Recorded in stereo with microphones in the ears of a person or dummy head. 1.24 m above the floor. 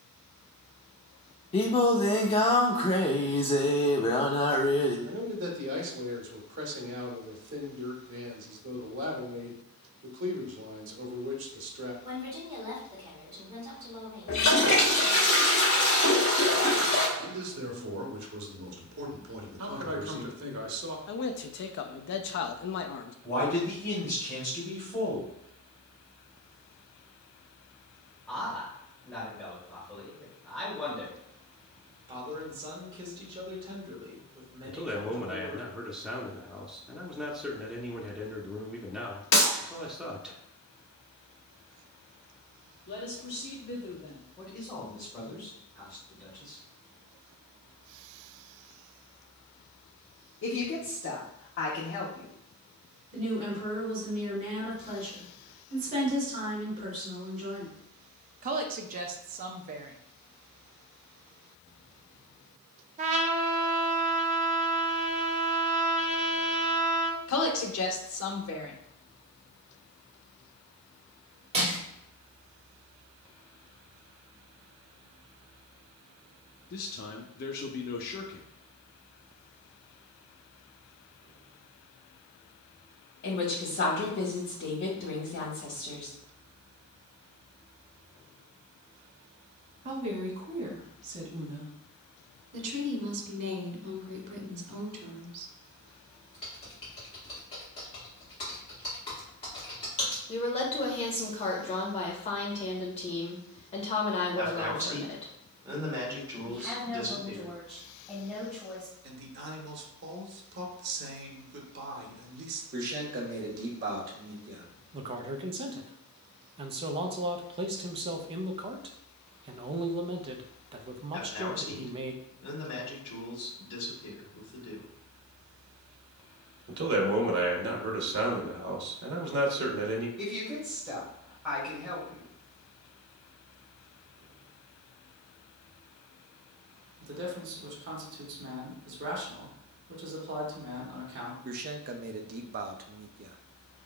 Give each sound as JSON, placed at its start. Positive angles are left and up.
{"t": 1.5, "sound": "singing", "side_deg": 30, "distance_m": 0.6}
{"t": 5.1, "sound": "a man speaking", "side_deg": -65, "distance_m": 1.2}
{"t": 12.0, "sound": "a woman speaking", "side_deg": -25, "distance_m": 2.0}
{"t": 14.3, "sound": "a toilet flushing", "side_deg": 80, "distance_m": 1.4}
{"t": 17.2, "sound": "a man speaking", "side_deg": -75, "distance_m": 1.4}
{"t": 19.6, "sound": "a man speaking", "side_deg": -70, "distance_m": 1.1}
{"t": 21.1, "sound": "a man speaking", "side_deg": 60, "distance_m": 0.5}
{"t": 23.2, "sound": "a man speaking", "side_deg": 15, "distance_m": 2.5}
{"t": 28.3, "sound": "a man speaking", "side_deg": 5, "distance_m": 2.0}
{"t": 32.1, "sound": "a man speaking", "side_deg": -30, "distance_m": 1.6}
{"t": 34.6, "sound": "a man speaking", "side_deg": -5, "distance_m": 0.5}
{"t": 39.3, "sound": "a clap", "side_deg": 60, "distance_m": 1.4}
{"t": 42.9, "sound": "a woman speaking", "side_deg": 50, "distance_m": 1.6}
{"t": 44.4, "sound": "a man speaking", "side_deg": 15, "distance_m": 2.0}
{"t": 50.4, "sound": "a woman speaking", "side_deg": 60, "distance_m": 1.4}
{"t": 53.1, "sound": "a woman speaking", "side_deg": -40, "distance_m": 2.5}
{"t": 58.4, "sound": "a woman speaking", "side_deg": -45, "distance_m": 0.6}
{"t": 63.0, "sound": "a trumpet", "side_deg": -35, "distance_m": 0.6}
{"t": 67.3, "sound": "a woman speaking", "side_deg": 70, "distance_m": 1.2}
{"t": 71.5, "sound": "crushing", "side_deg": -30, "distance_m": 2.0}
{"t": 76.7, "sound": "a man speaking", "side_deg": 45, "distance_m": 0.6}
{"t": 83.2, "sound": "a woman speaking", "side_deg": 55, "distance_m": 2.0}
{"t": 89.8, "sound": "a woman speaking", "side_deg": -35, "distance_m": 1.2}
{"t": 92.5, "sound": "a woman speaking", "side_deg": -60, "distance_m": 1.4}
{"t": 96.3, "sound": "typing on a keyboard", "side_deg": 25, "distance_m": 1.8}
{"t": 100.3, "sound": "a woman speaking", "side_deg": 35, "distance_m": 1.4}
{"t": 104.4, "sound": "a man speaking", "side_deg": -20, "distance_m": 1.9}
{"t": 106.4, "sound": "a woman speaking", "side_deg": 5, "distance_m": 2.0}
{"t": 109.0, "sound": "a man speaking", "side_deg": -55, "distance_m": 1.0}
{"t": 112.7, "sound": "a man speaking", "side_deg": -55, "distance_m": 1.1}
{"t": 114.9, "sound": "a man speaking", "side_deg": -30, "distance_m": 0.5}
{"t": 121.1, "sound": "a man speaking", "side_deg": 65, "distance_m": 1.2}
{"t": 126.7, "sound": "a man speaking", "side_deg": -60, "distance_m": 0.9}
{"t": 130.2, "sound": "a woman speaking", "side_deg": -5, "distance_m": 2.0}
{"t": 137.0, "sound": "a man speaking", "side_deg": -55, "distance_m": 1.0}
{"t": 141.4, "sound": "a man speaking", "side_deg": -50, "distance_m": 0.6}